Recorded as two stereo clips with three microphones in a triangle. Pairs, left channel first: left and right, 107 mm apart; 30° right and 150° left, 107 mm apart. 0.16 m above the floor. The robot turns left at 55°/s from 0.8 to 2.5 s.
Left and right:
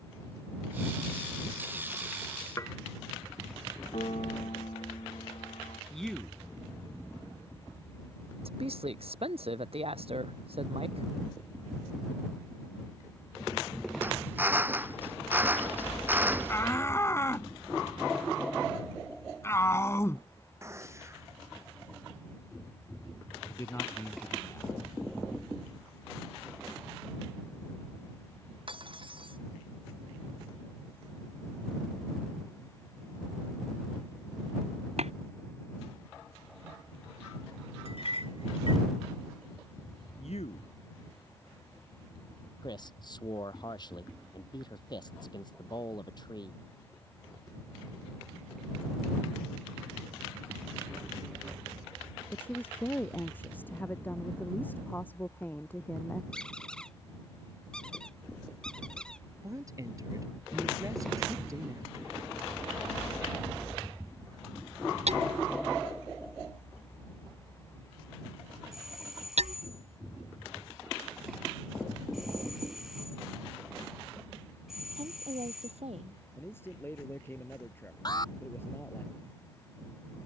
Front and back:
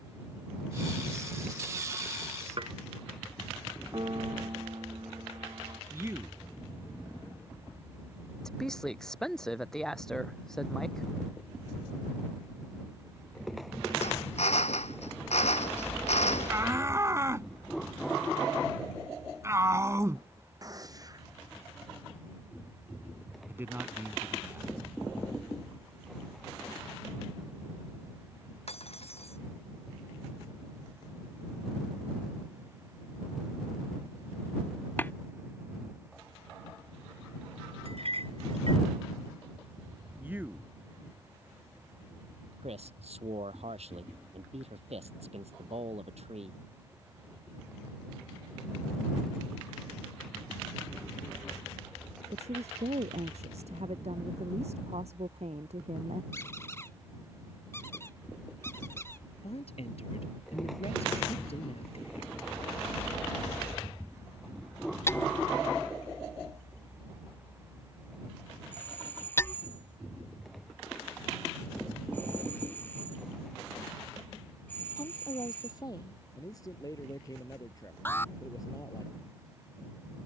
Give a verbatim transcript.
U. It's beastly expensive at the Astor, said Mike. Ah! Ow! Did not mean to do that. You. Chris swore harshly and beat her fists against the bole of a tree. But she was very anxious to have it done with the least possible pain to him and... Grant entered and the dress shrieked in mentally. Hence arose the saying. An instant later there came another tremor, but it was not like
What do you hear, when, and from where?
2.6 s dishes clattering: 140° left
3.9 s a piano: 110° left
5.9 s a man speaking: 170° left
8.4 s a woman speaking: 115° right
14.0 s a drill: 15° right
16.5 s a shout: 125° left
20.6 s a gunshot: 155° right
23.5 s a man speaking: 110° left
28.7 s cutlery clinking: 50° right
35.0 s tapping: 100° right
37.9 s a clink: 120° left
40.2 s a man speaking: 75° left
42.6 s a man speaking: 140° left
52.3 s a woman speaking: 165° left
56.3 s a squeak: 15° left
59.4 s a woman speaking: 35° right
65.1 s hammering: 95° right
68.7 s a doorbell: 10° right
75.0 s a woman speaking: 80° right
76.3 s a man speaking: 25° left
78.0 s an alarm: 40° left